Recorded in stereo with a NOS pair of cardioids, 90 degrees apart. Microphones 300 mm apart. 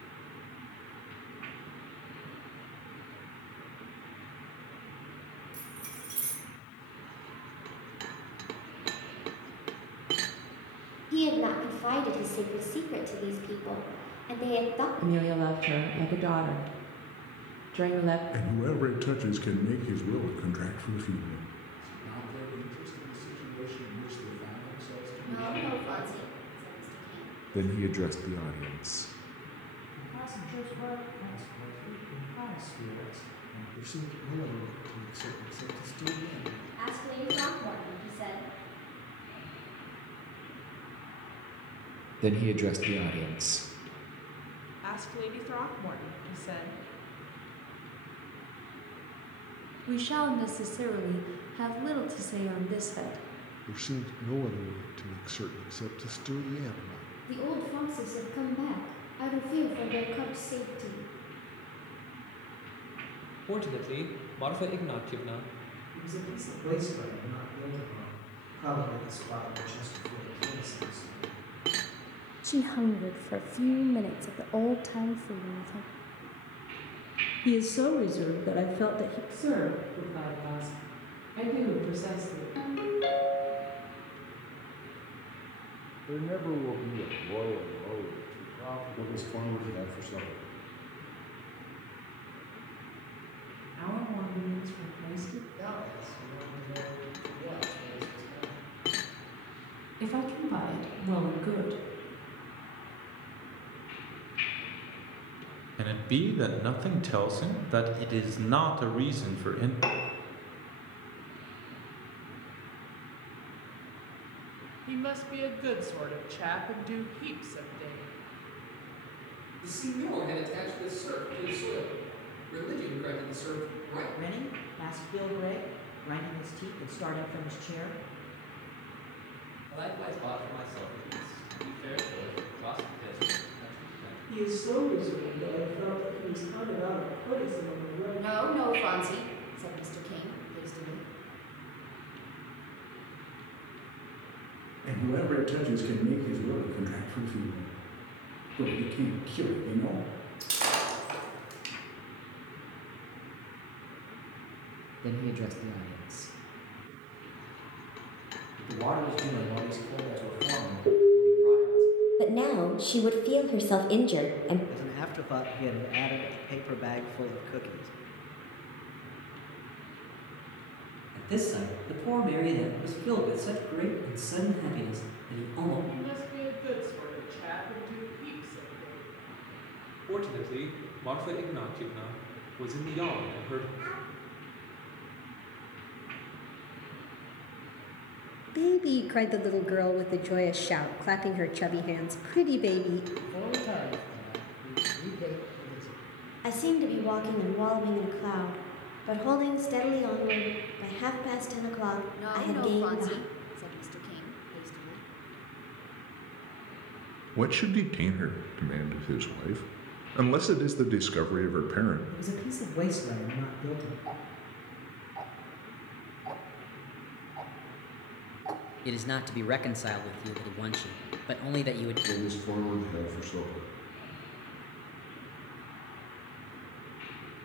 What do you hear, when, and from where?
5.5 s keys jangling: 55° right, 3 m
11.1 s a woman speaking: 25° left, 1.6 m
15.0 s a woman speaking: 40° right, 0.7 m
18.3 s a man speaking: 50° left, 0.9 m
21.8 s a man speaking: 45° right, 3 m
25.2 s a woman speaking: 65° right, 3 m
27.5 s a man speaking: 10° left, 0.6 m
30.0 s a woman speaking: 60° left, 1.4 m
33.8 s a man speaking: 55° left, 1.3 m
36.8 s a woman speaking: 60° right, 3.5 m
42.2 s a man speaking: 25° right, 0.9 m
44.8 s a woman speaking: 60° left, 1.1 m
49.9 s a woman speaking: 45° right, 1.0 m
53.7 s a man speaking: 5° left, 0.6 m
57.3 s a woman speaking: 55° left, 1.0 m
63.5 s a man speaking: 25° left, 1.1 m
65.9 s a man speaking: 65° right, 3.5 m
72.4 s a woman speaking: 10° left, 0.6 m
77.5 s a woman speaking: 35° left, 0.6 m
79.3 s a woman speaking: 60° right, 3 m
82.5 s a ringtone: 60° left, 2 m
86.1 s a man speaking: straight ahead, 0.8 m
89.0 s a man speaking: 25° left, 1.5 m
93.8 s a woman speaking: 45° right, 2.0 m
95.6 s a man speaking: 35° right, 2.5 m
100.0 s a woman speaking: 55° right, 2 m
105.8 s a man speaking: 50° right, 1.0 m
109.8 s a piano: 10° left, 1.1 m
114.9 s a woman speaking: 65° right, 1.0 m
119.6 s a man speaking: 55° right, 3.5 m
124.2 s a man speaking: 45° left, 0.9 m
129.7 s a man speaking: 40° right, 3 m
134.3 s a woman speaking: 65° right, 3.5 m
138.2 s a woman speaking: 65° right, 1.5 m
144.8 s a man speaking: 55° right, 2.5 m
150.4 s breaking glass: 30° right, 2.5 m
155.0 s a man speaking: 60° right, 0.7 m
158.6 s a man speaking: 35° right, 2.5 m
160.9 s an alarm: 60° right, 3.5 m
162.2 s a woman speaking: 15° left, 1.1 m
164.7 s a man speaking: 70° left, 0.8 m
171.1 s a man speaking: 55° right, 2.5 m
175.9 s a woman speaking: 65° right, 3 m
180.1 s a man speaking: 15° right, 1.6 m
183.8 s a child speaking: 50° right, 3 m
188.6 s a woman speaking: 35° left, 0.6 m
193.2 s a man speaking: 30° left, 1.3 m
196.4 s a woman speaking: 70° left, 1.1 m
202.2 s a woman speaking: 45° left, 0.7 m
207.4 s a man speaking: 45° right, 0.7 m
212.1 s a man speaking: 35° left, 1.3 m
214.1 s ticking: 10° right, 0.6 m
218.8 s a man speaking: 40° left, 0.5 m
222.1 s a man speaking: 50° left, 1.6 m